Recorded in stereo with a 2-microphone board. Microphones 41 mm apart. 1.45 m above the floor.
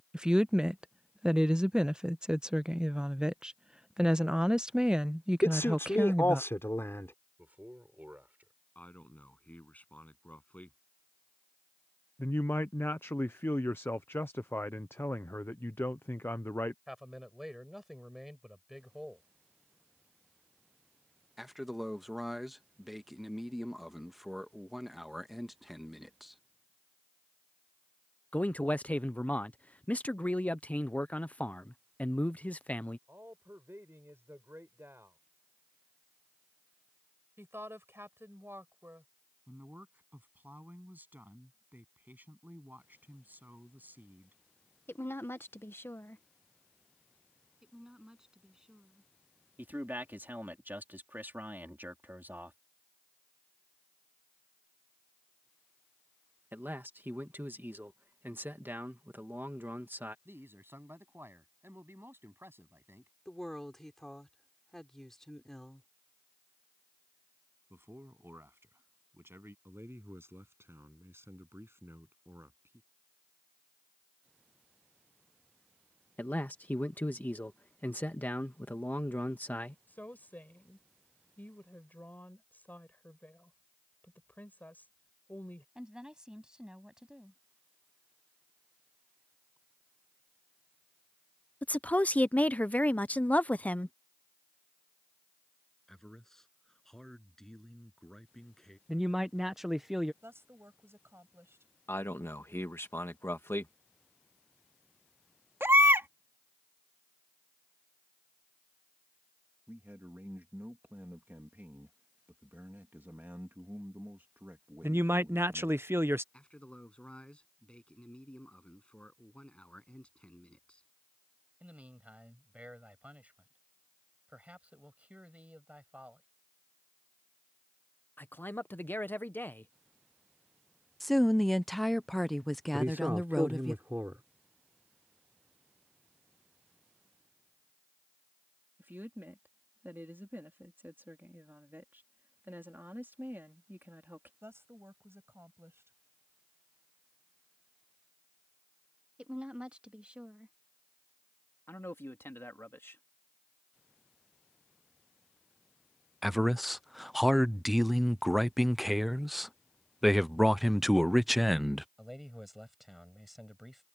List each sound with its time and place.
0.1 s a woman speaking: 20° right (ahead or behind)
5.4 s a man speaking: 90° left
7.4 s a man speaking: 40° right (ahead or behind)
8.8 s a man speaking: 35° left (ahead or behind)
12.2 s a man speaking: 65° left (ahead or behind)
16.9 s a man speaking: 5° right (ahead or behind)
21.4 s a man speaking: 5° right (ahead or behind)
28.3 s a man speaking: 35° left (ahead or behind)
33.1 s a man speaking: 85° right
37.4 s a woman speaking: 75° right (ahead or behind)
39.5 s a woman speaking: 50° right (ahead or behind)
44.9 s a woman speaking: 70° left (ahead or behind)
47.6 s a woman speaking: 15° right (ahead or behind)
49.6 s a man speaking: 55° right (ahead or behind)
56.5 s a man speaking: 60° right (ahead or behind)
60.2 s a man speaking: 70° right (ahead or behind)
63.2 s a woman speaking: 10° left (ahead or behind)
67.7 s a man speaking: 80° right
69.7 s a man speaking: 80° right
76.2 s a man speaking: 50° left (ahead or behind)
79.9 s a woman speaking: 45° left (ahead or behind)
85.8 s a woman speaking: 15° right (ahead or behind)
91.6 s a woman speaking: 40° left (ahead or behind)
95.9 s a man speaking: 10° left (ahead or behind)
98.9 s a man speaking: 10° right (ahead or behind)
100.2 s a woman speaking: 85° right
101.9 s a man speaking: 85° left
105.6 s a baby crying: 75° right (ahead or behind)
109.7 s a man speaking: 55° right (ahead or behind)
114.8 s a man speaking: 80° right
116.3 s a man speaking: 25° left (ahead or behind)
121.6 s a man speaking: 35° right (ahead or behind)
128.2 s a man speaking: 55° left (ahead or behind)
131.0 s a woman speaking: centre (ahead or behind)
132.7 s a man speaking: 55° right (ahead or behind)
138.8 s a woman speaking: 60° right (ahead or behind)
144.4 s a woman speaking: 90° right
149.2 s a woman speaking: 30° right (ahead or behind)
151.7 s a man speaking: 80° left
156.2 s a man speaking: 5° right (ahead or behind)
162.0 s a man speaking: centre (ahead or behind)